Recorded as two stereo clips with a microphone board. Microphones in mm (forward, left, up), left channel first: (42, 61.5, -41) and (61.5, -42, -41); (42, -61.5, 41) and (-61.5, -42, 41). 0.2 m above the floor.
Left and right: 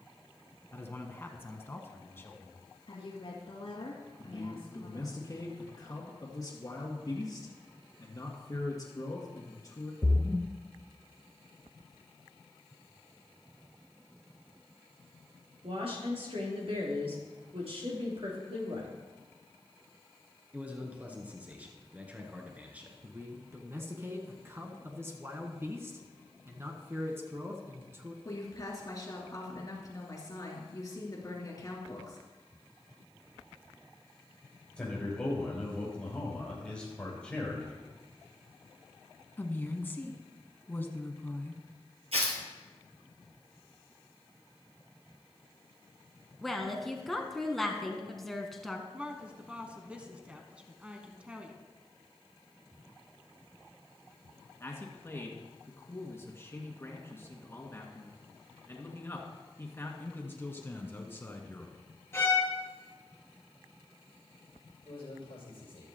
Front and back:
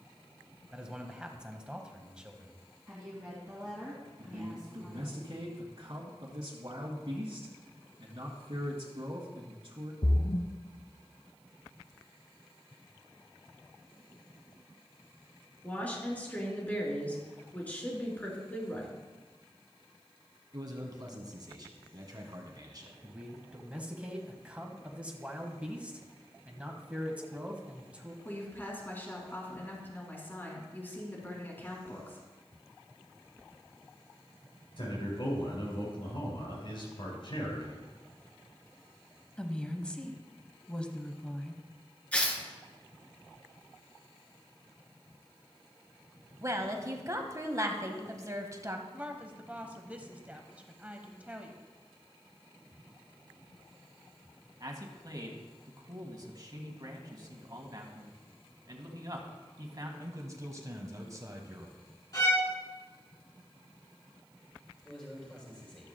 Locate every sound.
0.7 s a man speaking: 100° left, 1.3 m
2.9 s a woman speaking: 95° left, 2.5 m
4.2 s a man speaking: 140° left, 1.9 m
10.0 s a splash: 5° left, 0.7 m
15.6 s a woman speaking: 85° right, 3.5 m
20.5 s a man speaking: 150° right, 1.6 m
23.0 s a man speaking: 120° right, 1.4 m
28.2 s a woman speaking: 55° left, 2.5 m
34.8 s a man speaking: 20° left, 5 m
39.4 s a woman speaking: 55° left, 1.0 m
42.1 s tearing paper: 90° right, 2.5 m
46.4 s a woman speaking: 175° right, 1.3 m
48.9 s a woman speaking: 140° right, 1.1 m
54.6 s a man speaking: 150° left, 1.9 m
60.0 s a man speaking: 145° left, 1.2 m
62.1 s a violin: 35° left, 3 m
64.8 s a man speaking: 70° left, 6.5 m